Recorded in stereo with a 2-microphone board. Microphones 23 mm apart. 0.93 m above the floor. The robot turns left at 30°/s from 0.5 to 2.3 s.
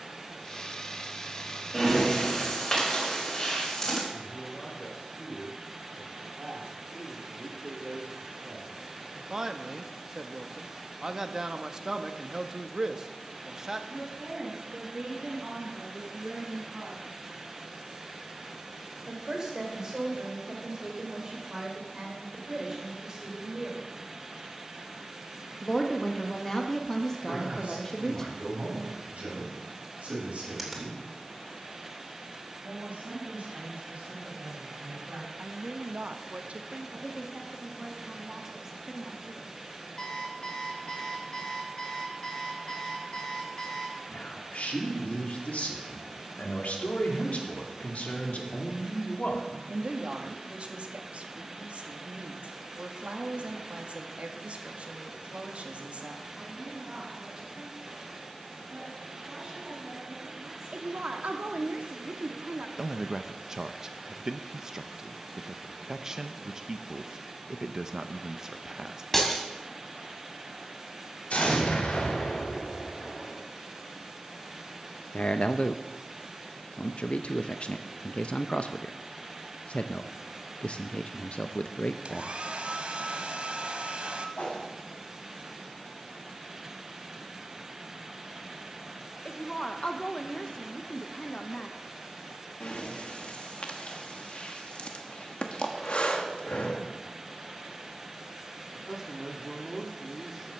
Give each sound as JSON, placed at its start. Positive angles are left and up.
{"t": 1.7, "sound": "breathing", "side_deg": 15, "distance_m": 5.5}
{"t": 4.1, "sound": "a man speaking", "side_deg": 55, "distance_m": 2.5}
{"t": 6.2, "sound": "a man speaking", "side_deg": -55, "distance_m": 2.5}
{"t": 9.2, "sound": "a man speaking", "side_deg": -25, "distance_m": 1.0}
{"t": 13.9, "sound": "a woman speaking", "side_deg": -35, "distance_m": 6.5}
{"t": 19.1, "sound": "a woman speaking", "side_deg": -30, "distance_m": 3.0}
{"t": 25.6, "sound": "a woman speaking", "side_deg": 20, "distance_m": 1.2}
{"t": 27.2, "sound": "a man speaking", "side_deg": -60, "distance_m": 6.0}
{"t": 30.6, "sound": "a finger snap", "side_deg": 0, "distance_m": 3.0}
{"t": 32.6, "sound": "a man speaking", "side_deg": -65, "distance_m": 5.5}
{"t": 35.4, "sound": "a woman speaking", "side_deg": -60, "distance_m": 1.0}
{"t": 36.9, "sound": "a woman speaking", "side_deg": -15, "distance_m": 2.0}
{"t": 40.0, "sound": "an alarm clock", "side_deg": 30, "distance_m": 3.5}
{"t": 44.1, "sound": "a man speaking", "side_deg": 70, "distance_m": 2.5}
{"t": 49.7, "sound": "a woman speaking", "side_deg": -60, "distance_m": 1.6}
{"t": 56.4, "sound": "a woman speaking", "side_deg": -25, "distance_m": 6.0}
{"t": 60.7, "sound": "a woman speaking", "side_deg": -70, "distance_m": 1.4}
{"t": 62.8, "sound": "a man speaking", "side_deg": -25, "distance_m": 0.5}
{"t": 69.1, "sound": "breaking glass", "side_deg": 5, "distance_m": 2.0}
{"t": 71.3, "sound": "an explosion", "side_deg": 65, "distance_m": 2.5}
{"t": 75.1, "sound": "a man speaking", "side_deg": 50, "distance_m": 0.5}
{"t": 82.0, "sound": "a hair dryer", "side_deg": -55, "distance_m": 1.1}
{"t": 84.4, "sound": "a whoosh", "side_deg": 80, "distance_m": 5.0}
{"t": 89.2, "sound": "a woman speaking", "side_deg": 35, "distance_m": 1.0}
{"t": 92.6, "sound": "breathing", "side_deg": 55, "distance_m": 1.3}
{"t": 98.7, "sound": "a man speaking", "side_deg": -15, "distance_m": 1.8}